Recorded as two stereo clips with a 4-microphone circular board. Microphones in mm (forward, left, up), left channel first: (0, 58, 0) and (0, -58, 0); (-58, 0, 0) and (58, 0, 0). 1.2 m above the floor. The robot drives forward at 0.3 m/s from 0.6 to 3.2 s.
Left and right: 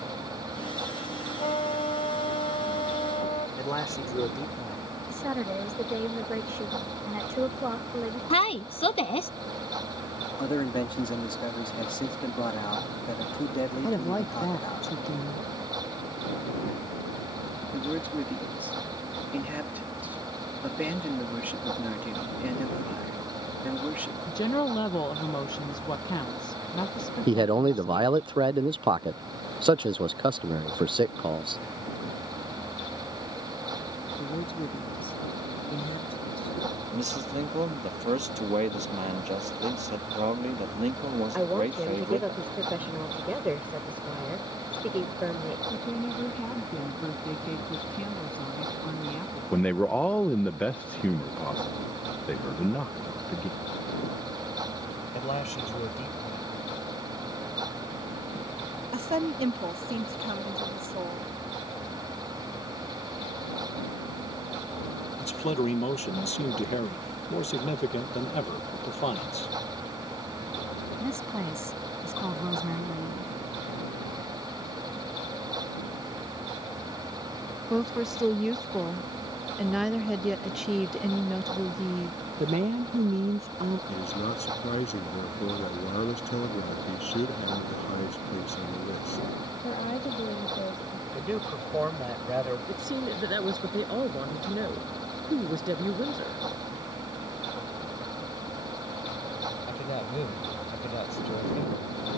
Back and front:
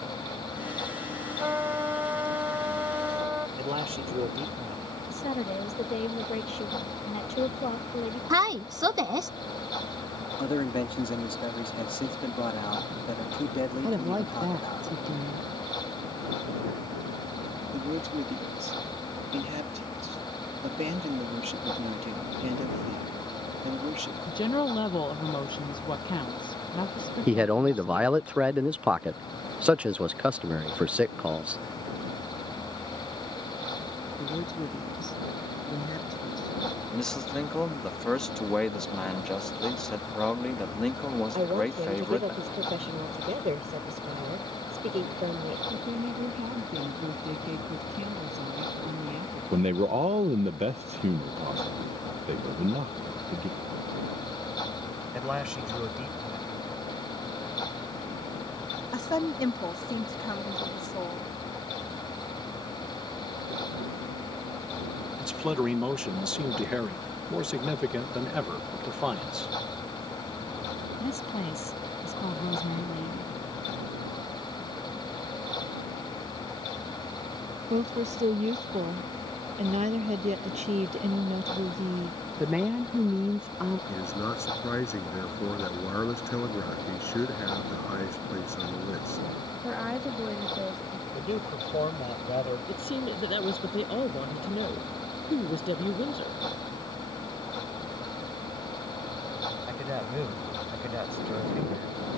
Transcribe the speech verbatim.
At last she drew a deep breath. Saturday is the day of the great shooting, and at two o'clock the lady... Hi, so this? Other inventions and discoveries have since been brought out that are too deadly to even talk about. The woods were these. Inhabitants abandoned the worship of Mercury and of Eve. Their worship. The general level of emotion is what counts, not the specific. He had only the violet thread in his pocket, such as was customary for sick calls. The woods were these. Inhabitants. Missus Lincoln, the first to weigh this man justly, said proudly that Lincoln was a great favorite. I want him to give up his profession altogether, said the squire, speaking firmly. But there never had been birthday cake with flowers on it on the apple. When they were all in the best humor possible, they heard a knock at the gate. At last he drew a deep breath. A sudden impulse seemed to come into his soul. Its fluttering motion seemed to Harry more significant than ever defiance. This place is called Rosemary Lane. Both were still youthful, and neither had yet achieved any notable deed. The man who means Uncle. It is not surprising, therefore, that wireless telegraphy should have the highest place on the list. Her eyes avoided those. Would you perform that rather... It seemed that that was what they all wanted to know. Who was W. Windsor? I could not move. I could not stir a finger.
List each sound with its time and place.
1.4 s a trumpet: 70° left
3.6 s a man speaking: 30° left
5.1 s a woman speaking: 160° right
8.3 s a woman speaking: 55° left
10.4 s a man speaking: 135° left
13.8 s a woman speaking: 40° left
17.7 s a man speaking: 15° right
24.3 s a woman speaking: 135° left
27.3 s a man speaking: 75° right
34.2 s a man speaking: 125° left
36.9 s a man speaking: 95° right
41.3 s a woman speaking: 15° right
45.7 s a woman speaking: 10° left
49.5 s a man speaking: 10° left
55.1 s a man speaking: 80° left
58.9 s a woman speaking: 125° right
65.2 s a man speaking: 80° left
71.0 s a woman speaking: 160° right
77.7 s a woman speaking: 5° right
82.4 s a woman speaking: 80° right
83.9 s a man speaking: 115° left
89.6 s a woman speaking: 90° left
91.1 s a man speaking: 165° right
92.7 s a woman speaking: 145° right
99.7 s a man speaking: 70° left